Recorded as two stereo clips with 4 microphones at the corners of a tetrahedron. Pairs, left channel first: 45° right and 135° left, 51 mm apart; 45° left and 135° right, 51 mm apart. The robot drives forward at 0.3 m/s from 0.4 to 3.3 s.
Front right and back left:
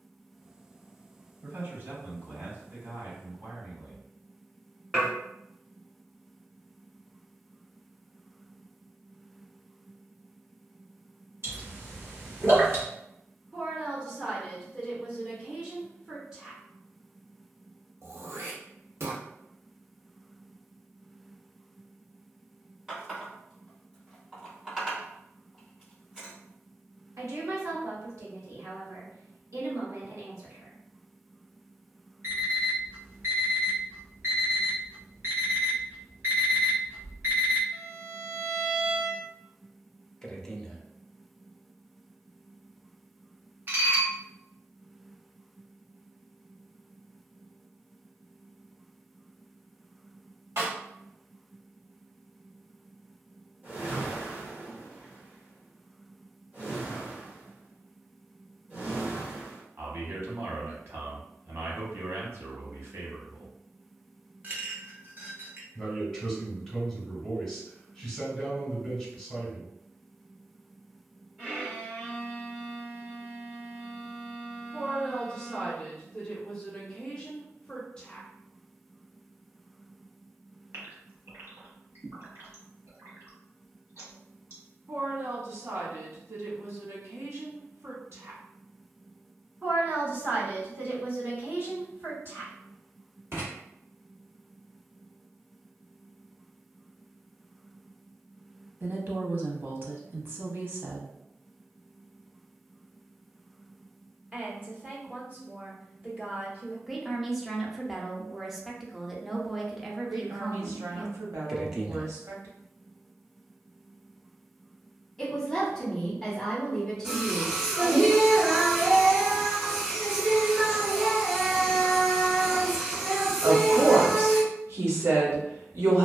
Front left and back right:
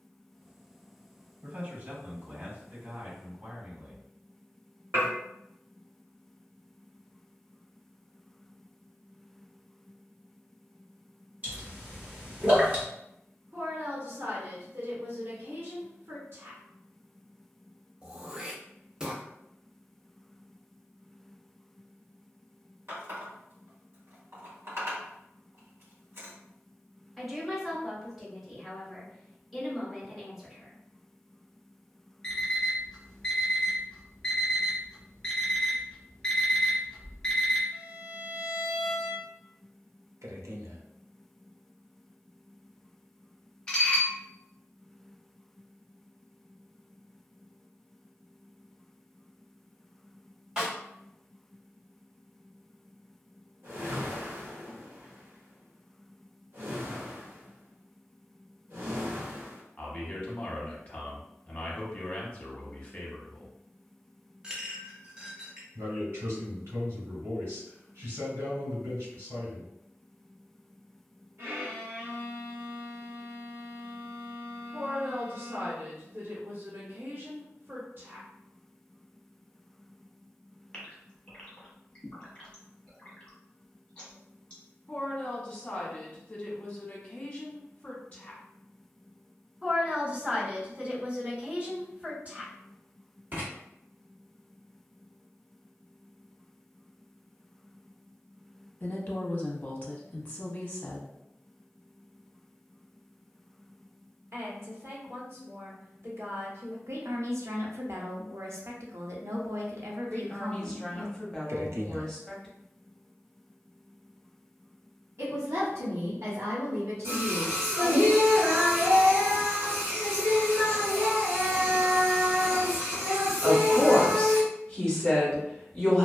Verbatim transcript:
Professor Zeppelin glanced at the guide inquiringly. Coronel decided that it was an occasion for tact. I drew myself up with dignity, however, in a moment and answered her. Cretina. I'll be here tomorrow night, Tom, and I hope your answer will be favorable. Not yet trusting the tones of her voice, she sat down on the bench beside him. Coronel decided that it was an occasion for tact. Coronel decided that it was an occasion for tact. Coronel decided that it was an occasion for tact. The net door was unbolted, and Sylvia said, and to thank once more the God who great armies drawn up for battle were a spectacle that no boy could ever be. Great armies drawn up for battle were a spectacle. It was left to me, as I will leave it to you. So here I am, it's in my hands. Of course, he said, you'll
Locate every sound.
1.4 s a man speaking: 170° left, 1.5 m
4.9 s dishes clattering: 155° right, 1.6 m
11.4 s a pop: 170° left, 1.1 m
13.5 s a woman speaking: 150° right, 0.8 m
18.0 s throat clearing: 155° left, 0.6 m
22.9 s a running tap: 155° right, 1.2 m
27.2 s a woman speaking: 140° left, 1.2 m
32.2 s an alarm clock: 125° left, 1.3 m
37.7 s a violin: 155° right, 1.3 m
40.2 s a man speaking: 125° right, 0.5 m
43.7 s dishes clattering: 110° left, 0.6 m
50.6 s a snare drum: 150° left, 1.6 m
53.6 s a whoosh: 170° right, 1.6 m
59.8 s a man speaking: 105° left, 0.7 m
64.4 s a clink: 165° left, 0.5 m
65.8 s a man speaking: 140° right, 1.6 m
71.4 s a violin: 165° right, 1.5 m
74.7 s a woman speaking: 115° right, 0.5 m
80.7 s a gasp: 115° left, 1.0 m
84.9 s a woman speaking: 110° left, 0.8 m
89.6 s a woman speaking: 165° left, 1.9 m
93.3 s writing: 170° left, 1.6 m
98.8 s a woman speaking: 100° left, 0.6 m
104.3 s a woman speaking: 165° right, 1.1 m
106.9 s a woman speaking: 140° right, 0.5 m
110.1 s a woman speaking: 125° left, 0.9 m
111.5 s a man speaking: 145° right, 0.5 m
115.2 s a woman speaking: 130° right, 1.0 m
117.0 s singing: 150° right, 0.8 m
123.4 s a woman speaking: 115° left, 1.3 m